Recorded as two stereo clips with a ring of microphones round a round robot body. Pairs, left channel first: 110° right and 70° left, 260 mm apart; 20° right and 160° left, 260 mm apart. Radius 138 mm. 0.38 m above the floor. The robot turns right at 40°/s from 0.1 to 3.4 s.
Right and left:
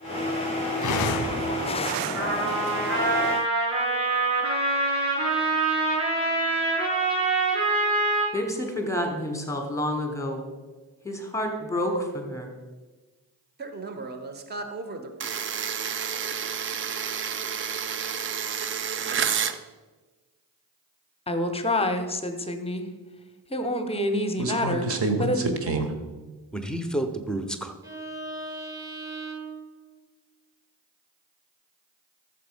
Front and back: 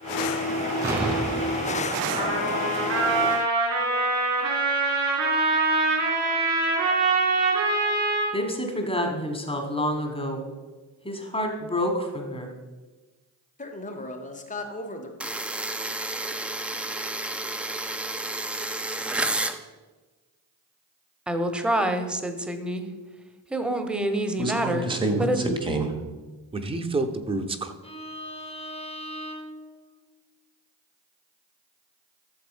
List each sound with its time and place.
0.8 s an explosion: 125° right, 1.9 m; by 2.0 s 75° right, 1.9 m
2.1 s a trumpet: 85° left, 3.5 m; by 8.2 s 135° left, 3.5 m
8.3 s a woman speaking: 50° right, 1.5 m
13.6 s a man speaking: 30° left, 1.2 m
15.2 s a buzzer: 75° left, 0.6 m
21.3 s a woman speaking: 125° right, 0.9 m
24.4 s a man speaking: 90° left, 1.5 m
26.5 s a man speaking: 165° left, 0.8 m
27.8 s a violin: 10° left, 1.5 m